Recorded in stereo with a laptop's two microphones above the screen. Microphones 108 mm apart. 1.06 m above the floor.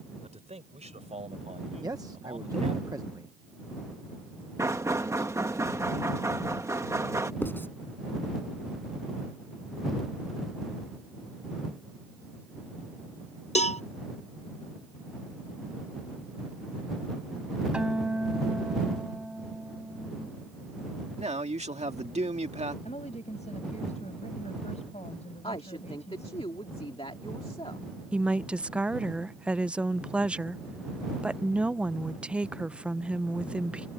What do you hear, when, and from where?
0.2 s a man speaking: 85° right; by 2.8 s 90° right
1.8 s a man speaking: 35° right (ahead or behind)
4.6 s knocking: 25° right (ahead or behind)
7.4 s writing: 20° left (ahead or behind)
13.6 s a cowbell: 80° left
17.7 s a guitar: 10° right (ahead or behind)
21.2 s a man speaking: 85° right
22.9 s a woman speaking: 85° left
25.4 s a woman speaking: 60° left (ahead or behind)
28.1 s a woman speaking: 10° right (ahead or behind)